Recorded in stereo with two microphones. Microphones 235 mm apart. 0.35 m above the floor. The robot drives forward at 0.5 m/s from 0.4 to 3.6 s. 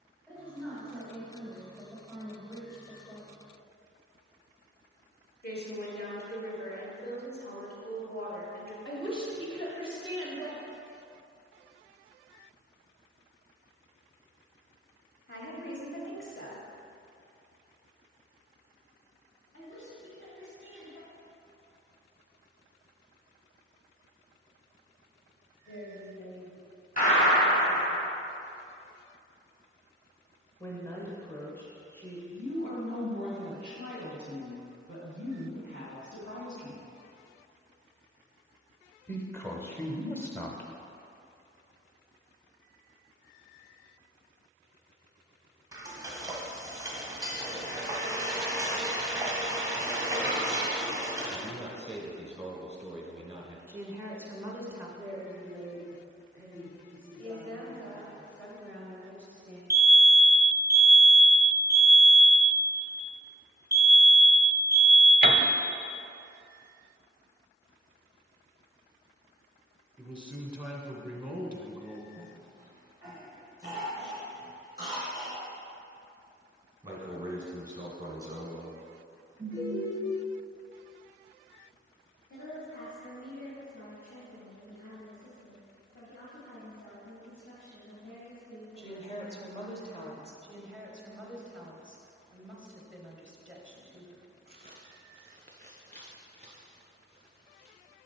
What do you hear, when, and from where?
0.3 s a woman speaking: 10° left (ahead or behind), 2.5 m; by 3.3 s 15° left (ahead or behind), 1.2 m
5.4 s a woman speaking: 40° left (ahead or behind), 1.5 m
8.8 s a woman speaking: 20° left (ahead or behind), 1.2 m
15.3 s a woman speaking: 55° left (ahead or behind), 1.4 m
19.5 s a woman speaking: 60° left (ahead or behind), 2 m
25.7 s a woman speaking: 55° left (ahead or behind), 1.5 m
27.0 s a gunshot: 35° left (ahead or behind), 2 m
30.6 s a woman speaking: 10° left (ahead or behind), 0.9 m
32.3 s a woman speaking: 50° left (ahead or behind), 2.5 m
39.1 s a man speaking: 10° left (ahead or behind), 0.8 m
45.7 s frying: 15° right (ahead or behind), 1.2 m
51.3 s a man speaking: 5° right (ahead or behind), 1.0 m
53.7 s a woman speaking: 10° right (ahead or behind), 1.0 m
55.0 s a woman speaking: 10° left (ahead or behind), 1.2 m
57.2 s a woman speaking: 5° left (ahead or behind), 1.6 m
59.7 s a fire alarm: 15° left (ahead or behind), 1.9 m
65.2 s a piano: 40° right (ahead or behind), 0.5 m
70.0 s a man speaking: 5° right (ahead or behind), 0.9 m
72.2 s a cough: 15° right (ahead or behind), 1.8 m
76.8 s a man speaking: 15° right (ahead or behind), 1.5 m
79.4 s an alarm: 10° right (ahead or behind), 1.2 m
82.3 s a woman speaking: 55° left (ahead or behind), 1.7 m
88.8 s a woman speaking: 25° left (ahead or behind), 1.2 m
90.4 s a woman speaking: 5° right (ahead or behind), 1.4 m
94.5 s footsteps: 40° right (ahead or behind), 0.8 m; by 97.8 s 25° right (ahead or behind), 2.5 m